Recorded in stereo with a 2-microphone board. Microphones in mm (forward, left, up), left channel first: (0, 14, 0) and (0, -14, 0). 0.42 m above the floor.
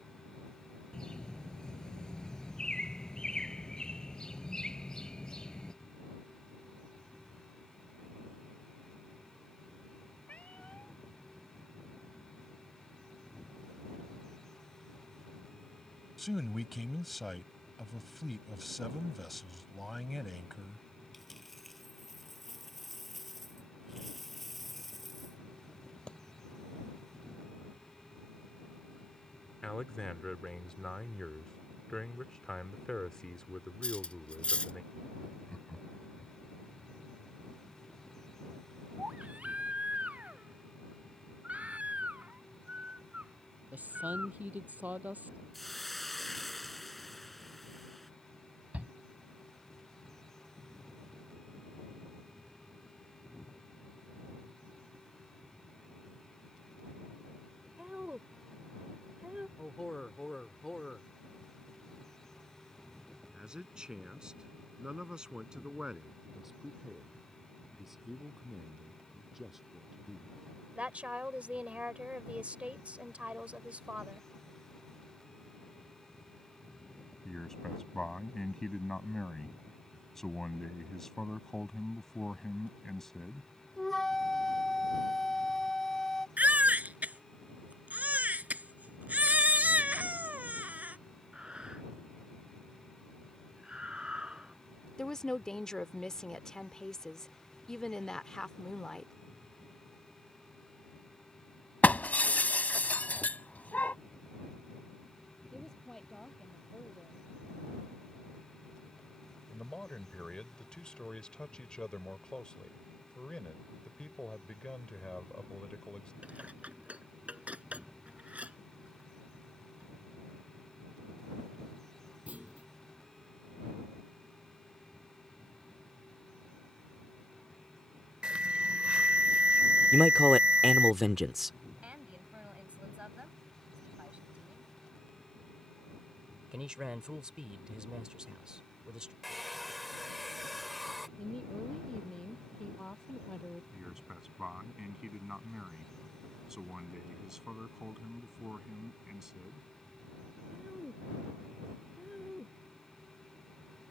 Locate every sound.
0.9 s a bird: 25° left (ahead or behind)
10.3 s a cat meowing: 60° left (ahead or behind)
16.2 s a man speaking: 5° left (ahead or behind)
21.1 s a dropped coin: 5° left (ahead or behind)
26.1 s a clap: 30° left (ahead or behind)
29.6 s a man speaking: 25° left (ahead or behind)
33.8 s cutlery clinking: 40° left (ahead or behind)
35.5 s laughter: 35° left (ahead or behind)
39.0 s a baby crying: 50° right (ahead or behind)
43.7 s a woman speaking: 65° right (ahead or behind)
45.5 s a hiss: 5° left (ahead or behind)
48.7 s a shout: 60° right (ahead or behind)
57.8 s a woman speaking: 45° right (ahead or behind)
59.6 s a man speaking: 20° left (ahead or behind)
63.3 s a man speaking: 30° right (ahead or behind)
66.3 s a man speaking: 10° right (ahead or behind)
70.8 s a woman speaking: 50° right (ahead or behind)
77.2 s a man speaking: 15° left (ahead or behind)
83.8 s a flute: 5° left (ahead or behind)
86.4 s a baby crying: 65° right (ahead or behind)
91.3 s breathing: 35° right (ahead or behind)
95.0 s a woman speaking: 20° left (ahead or behind)
101.8 s breaking glass: 65° left (ahead or behind)
105.5 s a woman speaking: 20° left (ahead or behind)
109.5 s a man speaking: 30° left (ahead or behind)
116.2 s dishes clattering: 50° right (ahead or behind)
122.3 s a clunk: 55° right (ahead or behind)
128.2 s an alarm: 40° right (ahead or behind)
129.9 s a man speaking: 5° right (ahead or behind)
131.8 s a woman speaking: 50° right (ahead or behind)
136.5 s a man speaking: 30° right (ahead or behind)
139.2 s a hair dryer: centre (ahead or behind)
141.2 s a woman speaking: 30° left (ahead or behind)
143.7 s a man speaking: 15° right (ahead or behind)
150.5 s a woman speaking: 5° right (ahead or behind)